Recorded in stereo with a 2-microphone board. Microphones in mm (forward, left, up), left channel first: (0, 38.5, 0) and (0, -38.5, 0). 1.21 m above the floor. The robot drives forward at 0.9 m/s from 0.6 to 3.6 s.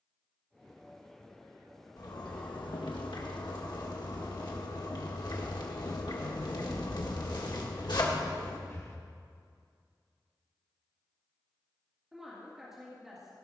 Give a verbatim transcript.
Come on, Luca, c'hai il gas.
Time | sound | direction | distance
2.0 | a zipper | 60° left (ahead or behind) | 1.7 m
8.7 | breathing | 35° left (ahead or behind) | 1.6 m
12.1 | a woman speaking | 5° right (ahead or behind) | 2 m